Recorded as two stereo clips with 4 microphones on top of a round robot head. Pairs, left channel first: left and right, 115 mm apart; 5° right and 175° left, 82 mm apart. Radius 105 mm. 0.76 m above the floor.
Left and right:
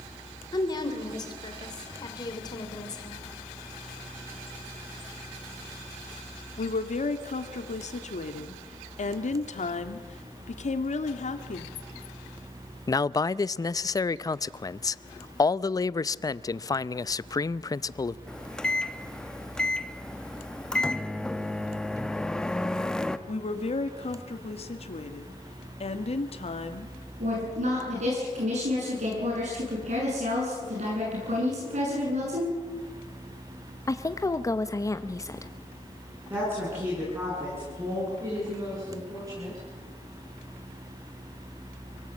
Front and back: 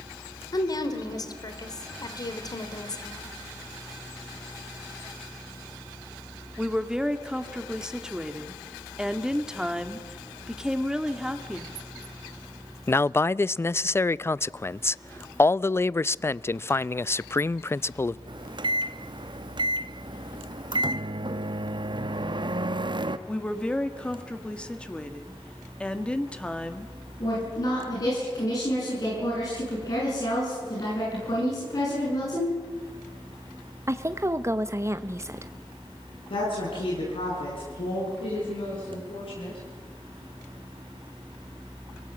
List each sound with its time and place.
0.5 s a woman speaking: 30° left, 3 m
6.6 s a woman speaking: 95° left, 1.9 m
12.9 s a man speaking: 45° left, 0.5 m
18.3 s a microwave: 175° left, 1.2 m
23.3 s a woman speaking: 70° left, 2 m
27.2 s a woman speaking: 60° right, 8 m
33.9 s a woman speaking: 140° left, 1.1 m
36.3 s a woman speaking: 15° right, 8 m
38.2 s a woman speaking: 25° right, 10 m